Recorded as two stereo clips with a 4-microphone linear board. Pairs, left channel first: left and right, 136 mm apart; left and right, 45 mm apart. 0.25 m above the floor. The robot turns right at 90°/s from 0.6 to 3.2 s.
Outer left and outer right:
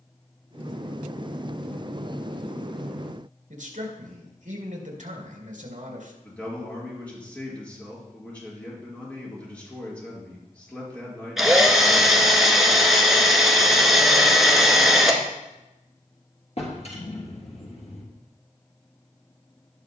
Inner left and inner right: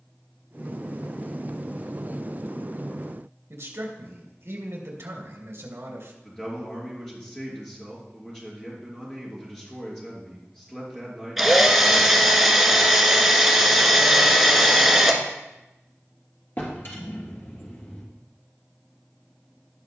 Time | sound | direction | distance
3.5 | a man speaking | 60° right (ahead or behind) | 3 m
6.2 | a man speaking | 10° left (ahead or behind) | 4.5 m
11.4 | a drill | centre (ahead or behind) | 1.5 m
16.6 | a drawer | 50° left (ahead or behind) | 3 m